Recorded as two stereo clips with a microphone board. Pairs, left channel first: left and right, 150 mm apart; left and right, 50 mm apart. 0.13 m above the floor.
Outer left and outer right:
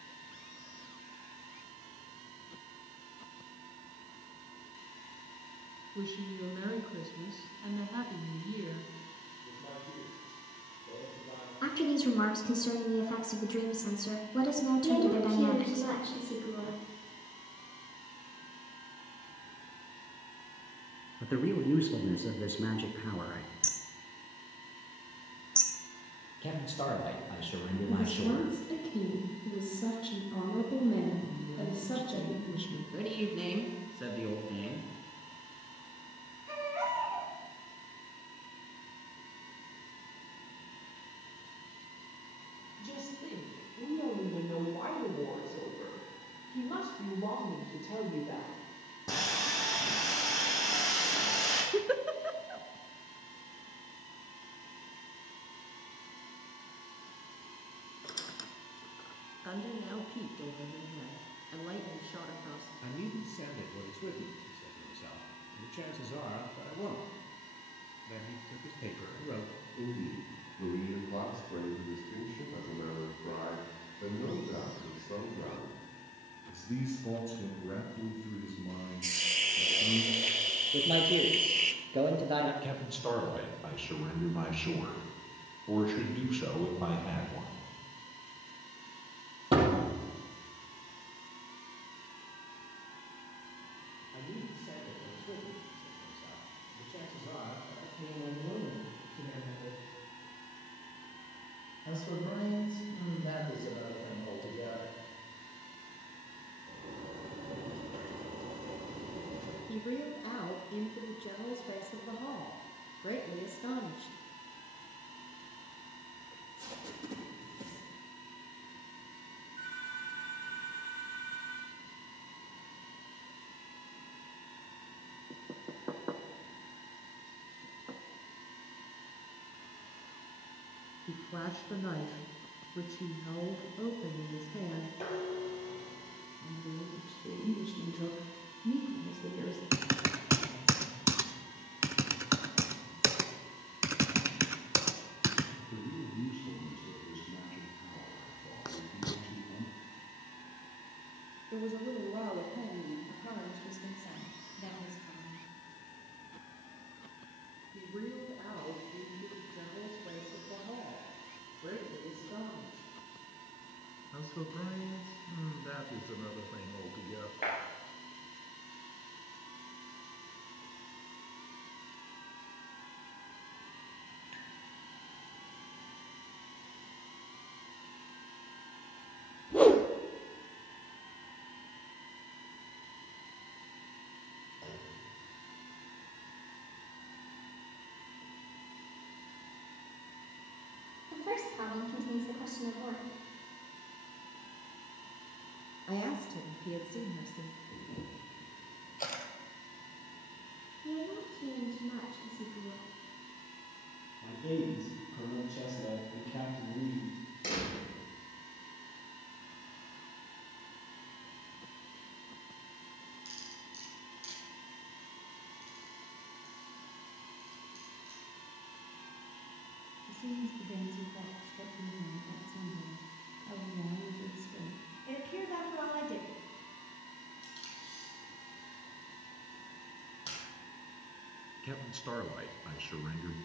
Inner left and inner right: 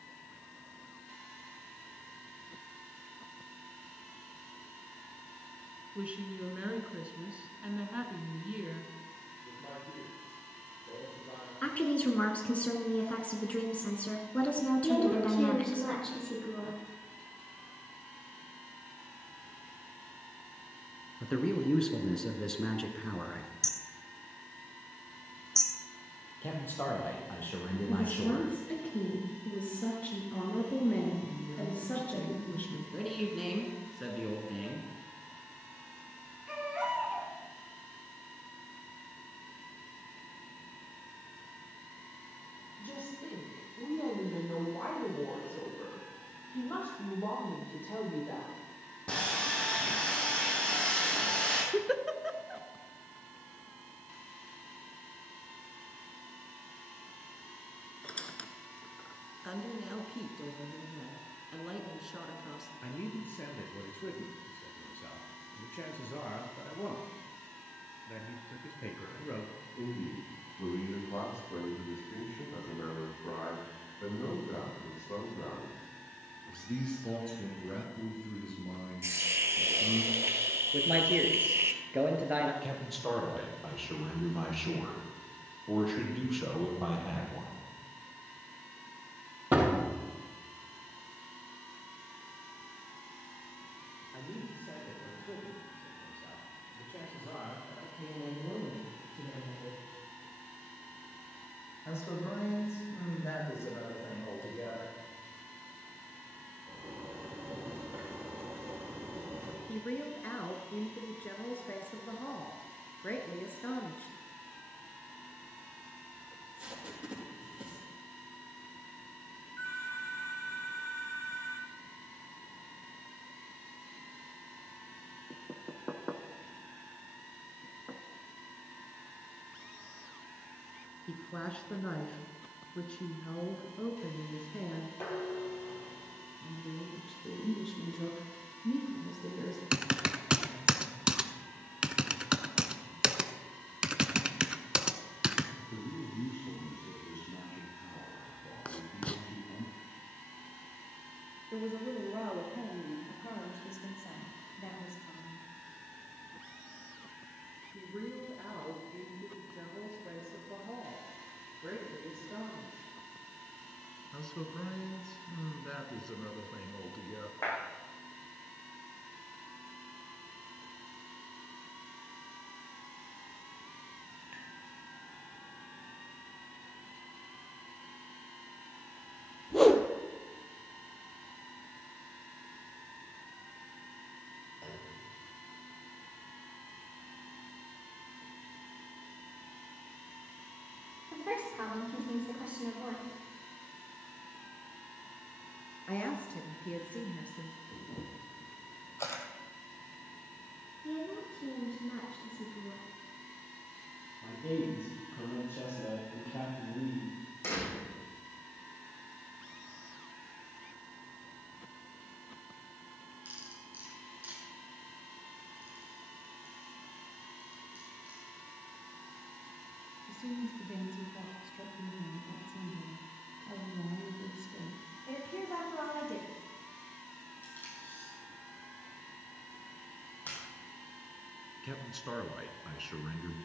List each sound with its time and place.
6.0 s a woman speaking: 30° right (ahead or behind), 1.3 m
9.4 s a man speaking: 65° left (ahead or behind), 5.5 m
11.6 s a woman speaking: 30° left (ahead or behind), 1.3 m
14.8 s a woman speaking: 10° left (ahead or behind), 4.5 m
21.2 s a man speaking: 15° left (ahead or behind), 1.5 m
23.6 s hammering: 5° left (ahead or behind), 1.1 m
26.4 s a man speaking: 45° left (ahead or behind), 3.5 m
27.9 s a woman speaking: 35° left (ahead or behind), 2.5 m
31.2 s a woman speaking: 40° left (ahead or behind), 2.5 m
32.9 s a man speaking: 5° right (ahead or behind), 1.8 m
36.5 s a baby crying: 20° right (ahead or behind), 7 m
42.8 s a woman speaking: 40° left (ahead or behind), 6 m
49.1 s sawing: 25° left (ahead or behind), 3.5 m
51.7 s a giggle: 10° right (ahead or behind), 0.6 m
58.0 s a squeak: 30° left (ahead or behind), 0.8 m
59.4 s a woman speaking: 10° right (ahead or behind), 1.8 m
62.8 s a man speaking: 50° left (ahead or behind), 2 m
69.8 s a man speaking: 75° left (ahead or behind), 6.5 m
76.5 s a man speaking: 20° left (ahead or behind), 2.5 m
79.0 s a hiss: 65° right (ahead or behind), 1.0 m
80.7 s a man speaking: 35° right (ahead or behind), 1.9 m
82.6 s a man speaking: 5° left (ahead or behind), 3 m
89.5 s a door slam: 40° right (ahead or behind), 3.5 m
94.1 s a man speaking: 45° left (ahead or behind), 5.5 m
98.0 s a man speaking: 10° left (ahead or behind), 5.5 m
101.8 s a man speaking: 65° left (ahead or behind), 5 m
106.7 s a zipper: 65° right (ahead or behind), 4.5 m
109.7 s a woman speaking: 40° left (ahead or behind), 1.4 m
116.3 s tape being pulled: 30° right (ahead or behind), 4 m
119.6 s a phone ringing: 70° left (ahead or behind), 5.5 m
125.3 s knocking: 25° right (ahead or behind), 0.8 m
131.1 s a woman speaking: 25° left (ahead or behind), 1.4 m
135.0 s dishes clattering: 55° left (ahead or behind), 2.5 m
136.4 s a woman speaking: 10° left (ahead or behind), 2 m
139.7 s typing on a keyboard: 20° right (ahead or behind), 0.6 m
145.6 s a man speaking: 65° left (ahead or behind), 3 m
148.7 s writing: 30° left (ahead or behind), 0.7 m
151.5 s a woman speaking: 45° right (ahead or behind), 2.5 m
153.1 s a woman speaking: 60° left (ahead or behind), 2.5 m
157.7 s a woman speaking: 40° right (ahead or behind), 2.5 m
164.1 s a man speaking: 15° left (ahead or behind), 1.4 m
167.4 s a clap: 80° left, 6 m
174.3 s tapping: 45° right (ahead or behind), 1.2 m
179.5 s a whoosh: 10° left (ahead or behind), 1.0 m
184.6 s a clunk: 35° left (ahead or behind), 5 m
191.1 s a woman speaking: 30° right (ahead or behind), 6.5 m
195.9 s a woman speaking: 30° left (ahead or behind), 1.8 m
197.7 s a camera shutter: 75° left (ahead or behind), 1.5 m
200.8 s a woman speaking: 30° left (ahead or behind), 1.9 m
204.2 s a man speaking: 55° left (ahead or behind), 4.5 m
207.4 s a door slam: 70° left (ahead or behind), 6 m
213.2 s cutlery clinking: 40° right (ahead or behind), 3 m
220.1 s a woman speaking: 15° right (ahead or behind), 2 m
225.1 s a woman speaking: 60° left (ahead or behind), 3.5 m
227.4 s tape being pulled: 45° left (ahead or behind), 5 m
231.6 s a man speaking: 5° right (ahead or behind), 1.1 m